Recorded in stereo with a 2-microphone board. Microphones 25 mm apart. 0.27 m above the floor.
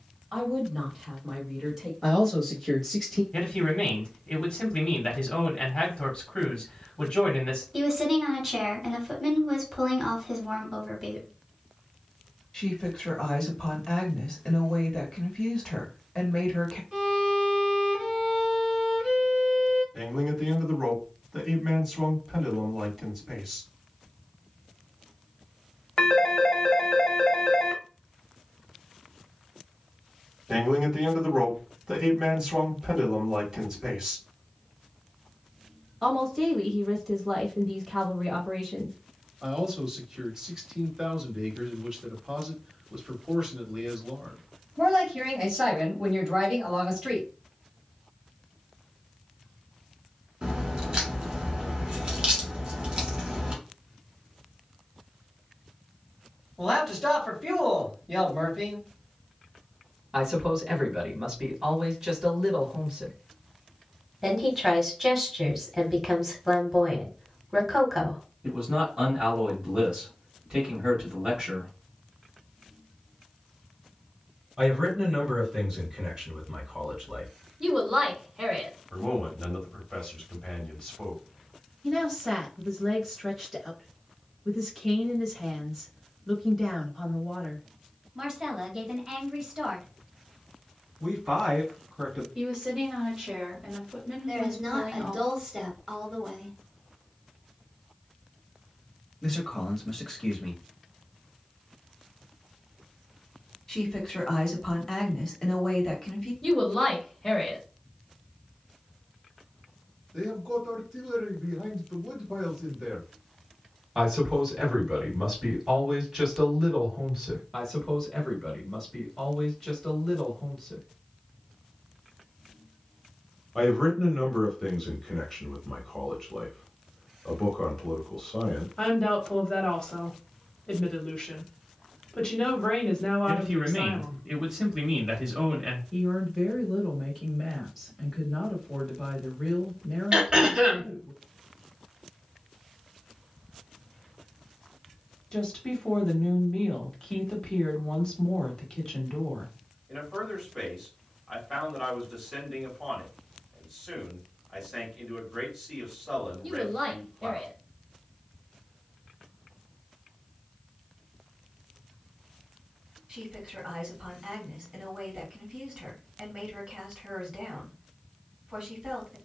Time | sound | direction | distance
0.3 | a woman speaking | 15° right (ahead or behind) | 1.5 m
2.0 | a man speaking | 5° left (ahead or behind) | 0.9 m
3.3 | a man speaking | 40° left (ahead or behind) | 1.2 m
7.7 | a woman speaking | 5° right (ahead or behind) | 1.2 m
12.5 | a woman speaking | 25° left (ahead or behind) | 1.0 m
16.9 | a violin | 15° right (ahead or behind) | 1.2 m
19.9 | a man speaking | 10° right (ahead or behind) | 1.7 m
26.0 | a phone ringing | 25° left (ahead or behind) | 0.6 m
30.5 | a man speaking | 25° right (ahead or behind) | 1.9 m
36.0 | a woman speaking | 5° right (ahead or behind) | 1.0 m
39.4 | a man speaking | 25° right (ahead or behind) | 0.9 m
44.8 | a woman speaking | 30° right (ahead or behind) | 1.5 m
50.4 | a crack | 35° right (ahead or behind) | 1.1 m
56.6 | a man speaking | centre (ahead or behind) | 2 m
60.1 | a man speaking | 30° right (ahead or behind) | 1.7 m
64.2 | a woman speaking | 10° right (ahead or behind) | 1.1 m
68.4 | a man speaking | 20° right (ahead or behind) | 1.4 m
74.6 | a man speaking | 25° right (ahead or behind) | 2 m
77.6 | a woman speaking | 20° right (ahead or behind) | 2 m
78.9 | a man speaking | 25° left (ahead or behind) | 1.7 m
81.8 | a woman speaking | 15° right (ahead or behind) | 1.0 m
88.2 | a woman speaking | 20° right (ahead or behind) | 1.1 m
91.0 | a man speaking | 15° right (ahead or behind) | 2 m
92.3 | a woman speaking | 25° right (ahead or behind) | 1.5 m
94.3 | a woman speaking | 20° right (ahead or behind) | 1.1 m
99.2 | a man speaking | 10° left (ahead or behind) | 1.0 m
103.7 | a woman speaking | 20° left (ahead or behind) | 1.1 m
106.4 | a woman speaking | 15° left (ahead or behind) | 1.2 m
110.1 | a man speaking | 25° right (ahead or behind) | 1.9 m
114.0 | a man speaking | 15° right (ahead or behind) | 2.5 m
117.5 | a man speaking | 5° left (ahead or behind) | 1.0 m
123.5 | a man speaking | 10° left (ahead or behind) | 1.0 m
128.8 | a woman speaking | 30° left (ahead or behind) | 1.0 m
133.3 | a man speaking | 10° right (ahead or behind) | 0.9 m
135.9 | a woman speaking | centre (ahead or behind) | 0.9 m
140.1 | throat clearing | 35° right (ahead or behind) | 0.9 m
145.3 | a woman speaking | 30° left (ahead or behind) | 1.0 m
149.9 | a man speaking | centre (ahead or behind) | 2 m
156.4 | a woman speaking | centre (ahead or behind) | 1.0 m
163.1 | a woman speaking | 35° right (ahead or behind) | 1.9 m